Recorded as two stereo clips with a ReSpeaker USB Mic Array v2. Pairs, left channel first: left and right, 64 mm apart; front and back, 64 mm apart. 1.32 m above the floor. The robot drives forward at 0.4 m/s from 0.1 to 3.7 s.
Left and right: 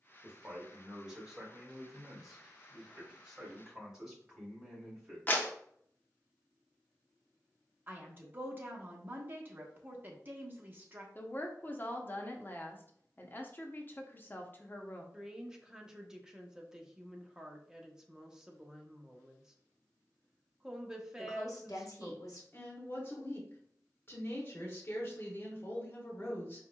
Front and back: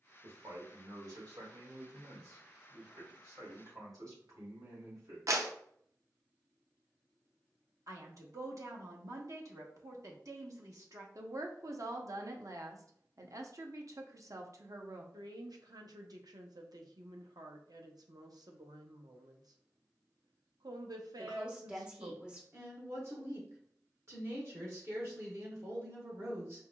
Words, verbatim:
Despite nervous excitement we commence the exciting contest between men and fish. I am to go down on Monday to report that Damesley struck. The work was all done at last, and Esther betook herself to her room. Strange contradictions of the human heart at its most sublime moments. The close, dense heat was... And once a week. To nature, scarcely the unfolding of a rose.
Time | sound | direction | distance
0.2 | a man speaking | 165° right | 1.6 m
5.3 | a clap | 150° left | 0.5 m
7.9 | a woman speaking | 145° right | 1.0 m
11.2 | a woman speaking | 150° left | 0.6 m
15.1 | a woman speaking | 170° right | 0.7 m
21.2 | a woman speaking | 110° left | 1.3 m
22.5 | a woman speaking | 145° left | 1.2 m